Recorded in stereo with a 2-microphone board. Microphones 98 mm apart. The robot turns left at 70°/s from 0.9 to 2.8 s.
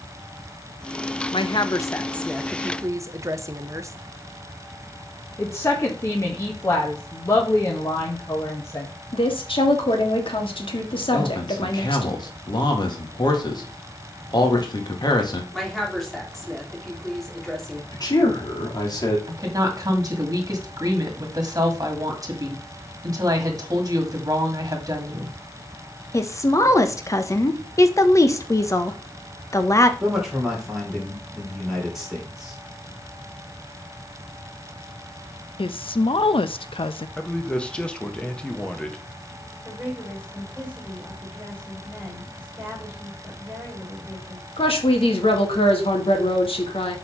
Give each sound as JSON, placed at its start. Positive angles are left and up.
{"t": 1.3, "sound": "a woman speaking", "azimuth_deg": 70, "distance_m": 0.7}
{"t": 5.4, "sound": "a woman speaking", "side_deg": 30, "distance_m": 1.4}
{"t": 9.1, "sound": "a woman speaking", "side_deg": 60, "distance_m": 1.6}
{"t": 11.1, "sound": "a man speaking", "side_deg": 45, "distance_m": 1.8}
{"t": 15.5, "sound": "a woman speaking", "side_deg": 5, "distance_m": 3.0}
{"t": 17.9, "sound": "a man speaking", "side_deg": 45, "distance_m": 2.5}
{"t": 19.3, "sound": "a woman speaking", "side_deg": -35, "distance_m": 1.7}
{"t": 26.1, "sound": "a woman speaking", "side_deg": 30, "distance_m": 0.9}
{"t": 30.0, "sound": "a man speaking", "side_deg": -5, "distance_m": 3.5}
{"t": 35.6, "sound": "a woman speaking", "side_deg": 65, "distance_m": 0.5}
{"t": 37.2, "sound": "a man speaking", "side_deg": 10, "distance_m": 1.2}
{"t": 39.6, "sound": "a woman speaking", "side_deg": -20, "distance_m": 4.0}
{"t": 44.6, "sound": "a woman speaking", "side_deg": 70, "distance_m": 1.7}